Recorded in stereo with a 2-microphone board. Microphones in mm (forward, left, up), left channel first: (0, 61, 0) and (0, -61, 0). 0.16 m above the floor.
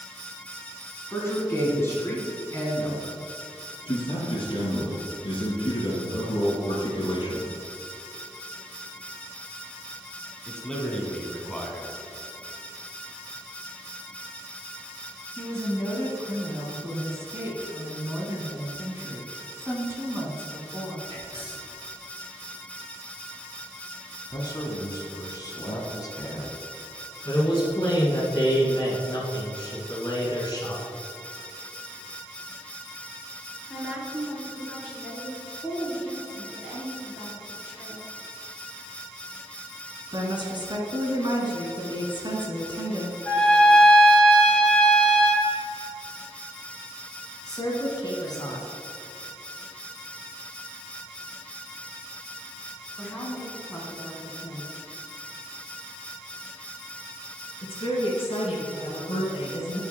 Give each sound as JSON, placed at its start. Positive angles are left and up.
{"t": 1.1, "sound": "a man speaking", "side_deg": 20, "distance_m": 1.7}
{"t": 3.9, "sound": "a man speaking", "side_deg": 45, "distance_m": 2.5}
{"t": 10.5, "sound": "a man speaking", "side_deg": 5, "distance_m": 1.0}
{"t": 15.4, "sound": "a woman speaking", "side_deg": -20, "distance_m": 1.1}
{"t": 21.1, "sound": "whispering", "side_deg": -45, "distance_m": 1.5}
{"t": 24.3, "sound": "a man speaking", "side_deg": 30, "distance_m": 1.2}
{"t": 27.2, "sound": "a man speaking", "side_deg": 35, "distance_m": 2.0}
{"t": 33.7, "sound": "a woman speaking", "side_deg": -10, "distance_m": 2.0}
{"t": 40.1, "sound": "a woman speaking", "side_deg": -40, "distance_m": 1.3}
{"t": 43.2, "sound": "a trumpet", "side_deg": 10, "distance_m": 1.8}
{"t": 47.5, "sound": "a woman speaking", "side_deg": 30, "distance_m": 1.2}
{"t": 53.0, "sound": "a woman speaking", "side_deg": 10, "distance_m": 1.4}
{"t": 57.6, "sound": "a woman speaking", "side_deg": 50, "distance_m": 2.0}